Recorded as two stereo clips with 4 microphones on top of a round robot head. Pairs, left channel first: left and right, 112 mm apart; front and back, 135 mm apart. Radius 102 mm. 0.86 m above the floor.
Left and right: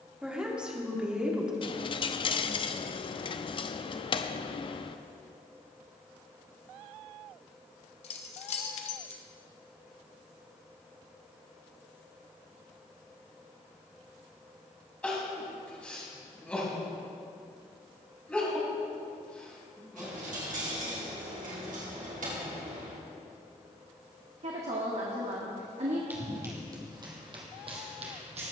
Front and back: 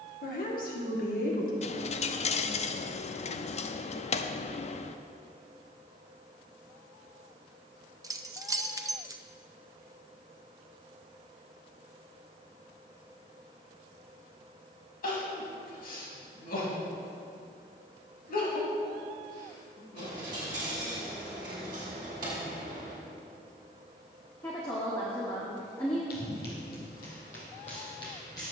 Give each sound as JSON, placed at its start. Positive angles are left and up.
{"t": 0.2, "sound": "a woman speaking", "azimuth_deg": -10, "distance_m": 1.9}
{"t": 1.6, "sound": "a dropped coin", "azimuth_deg": 45, "distance_m": 0.5}
{"t": 8.0, "sound": "keys jangling", "azimuth_deg": 115, "distance_m": 0.8}
{"t": 15.0, "sound": "crying", "azimuth_deg": 10, "distance_m": 3.0}
{"t": 20.0, "sound": "a dropped coin", "azimuth_deg": -110, "distance_m": 3.0}
{"t": 24.4, "sound": "a woman speaking", "azimuth_deg": -70, "distance_m": 1.4}
{"t": 26.1, "sound": "running footsteps", "azimuth_deg": -20, "distance_m": 2.0}